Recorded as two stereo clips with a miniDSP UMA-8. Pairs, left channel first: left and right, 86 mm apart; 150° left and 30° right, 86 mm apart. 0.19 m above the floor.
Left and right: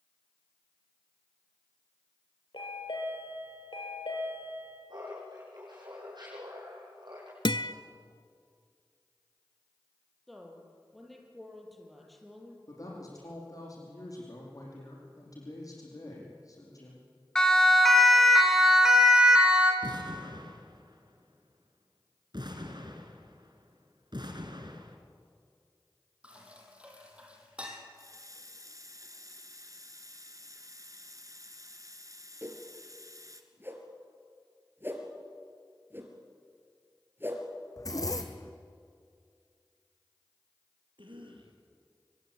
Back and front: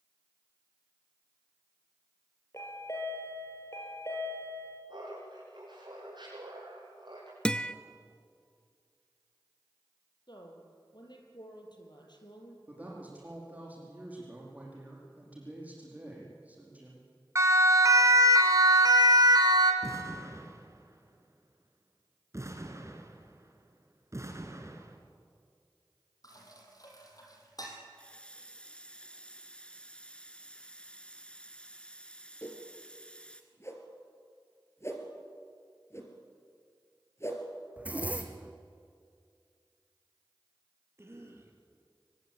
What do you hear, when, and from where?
2.5 s a chime: 95° left, 5.5 m
4.9 s laughter: 60° right, 7.5 m
7.5 s a guitar: 70° left, 0.8 m
10.3 s a woman speaking: straight behind, 5 m
12.7 s a woman speaking: 40° left, 9.5 m
17.4 s a siren: 10° left, 2.5 m; by 19.7 s 15° right, 3 m
19.8 s an explosion: 80° right, 3 m
26.2 s dishes clattering: 165° right, 4.5 m
27.9 s a running tap: 135° right, 2 m
32.4 s a whoosh: 155° right, 3.5 m
37.8 s a zipper: 45° left, 2.5 m
41.0 s a cough: 90° right, 5.5 m